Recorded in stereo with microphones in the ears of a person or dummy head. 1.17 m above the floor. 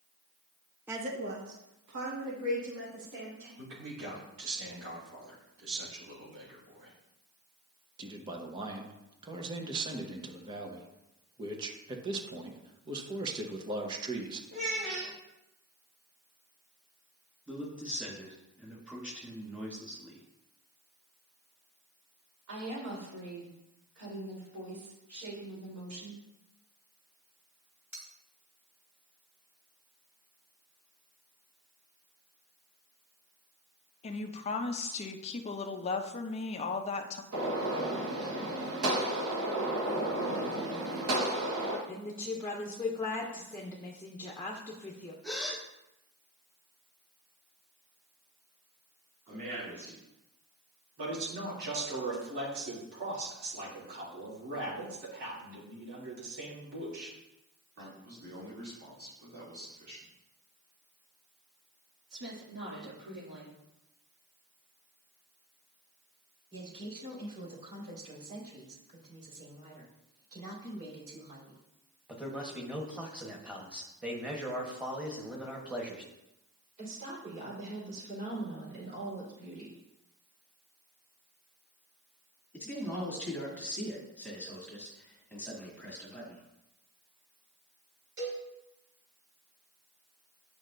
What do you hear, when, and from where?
0.9 s a woman speaking: 10° right (ahead or behind), 0.5 m; by 3.5 s 85° right, 3.5 m
3.6 s a man speaking: 75° right (ahead or behind), 2.5 m
8.0 s a man speaking: 25° right (ahead or behind), 0.9 m
14.5 s a child speaking: 40° right (ahead or behind), 1.6 m
17.5 s a man speaking: 5° right (ahead or behind), 1.8 m
22.5 s a woman speaking: 75° right (ahead or behind), 3.5 m
27.9 s cutlery clinking: 10° right (ahead or behind), 2 m
34.0 s a woman speaking: 35° left (ahead or behind), 0.7 m
37.3 s a gunshot: 65° right (ahead or behind), 1.4 m
41.9 s a woman speaking: 10° left (ahead or behind), 0.6 m
45.2 s a gasp: centre (ahead or behind), 1.0 m
49.3 s a man speaking: 45° right (ahead or behind), 3 m
51.0 s a man speaking: 60° right (ahead or behind), 3 m
57.8 s a man speaking: 50° right (ahead or behind), 2.5 m
62.1 s a woman speaking: 65° right (ahead or behind), 2.5 m
66.5 s a woman speaking: 40° right (ahead or behind), 3.5 m
72.1 s a man speaking: centre (ahead or behind), 1.2 m
76.8 s a woman speaking: 45° right (ahead or behind), 3.5 m
82.5 s a man speaking: centre (ahead or behind), 2 m
88.2 s a cowbell: 65° right (ahead or behind), 3.5 m